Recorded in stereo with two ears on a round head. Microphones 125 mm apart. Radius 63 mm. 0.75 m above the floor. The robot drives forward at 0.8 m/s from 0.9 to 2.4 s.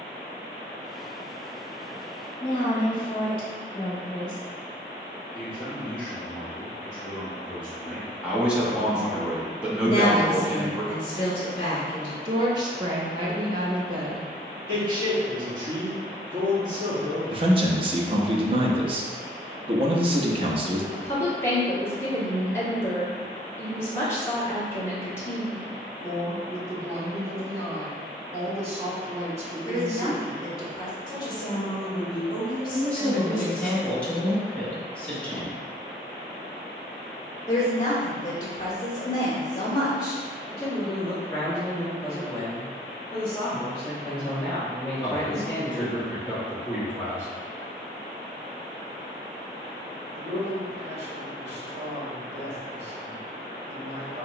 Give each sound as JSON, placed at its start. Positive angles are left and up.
{"t": 2.4, "sound": "a woman speaking", "side_deg": 35, "distance_m": 1.3}
{"t": 5.3, "sound": "a man speaking", "side_deg": -10, "distance_m": 1.7}
{"t": 8.2, "sound": "a man speaking", "side_deg": -10, "distance_m": 0.9}
{"t": 9.8, "sound": "a woman speaking", "side_deg": 40, "distance_m": 1.1}
{"t": 12.2, "sound": "a woman speaking", "side_deg": -30, "distance_m": 0.7}
{"t": 14.7, "sound": "a man speaking", "side_deg": -35, "distance_m": 1.6}
{"t": 17.3, "sound": "a man speaking", "side_deg": -40, "distance_m": 0.6}
{"t": 20.9, "sound": "a woman speaking", "side_deg": 20, "distance_m": 1.4}
{"t": 26.0, "sound": "a woman speaking", "side_deg": -50, "distance_m": 1.3}
{"t": 29.6, "sound": "a woman speaking", "side_deg": 25, "distance_m": 1.4}
{"t": 31.1, "sound": "a woman speaking", "side_deg": 30, "distance_m": 1.6}
{"t": 32.7, "sound": "a woman speaking", "side_deg": 10, "distance_m": 1.1}
{"t": 37.5, "sound": "a woman speaking", "side_deg": 25, "distance_m": 1.5}
{"t": 40.5, "sound": "a man speaking", "side_deg": 5, "distance_m": 1.2}
{"t": 45.0, "sound": "a man speaking", "side_deg": -15, "distance_m": 1.0}
{"t": 50.1, "sound": "a man speaking", "side_deg": -50, "distance_m": 1.4}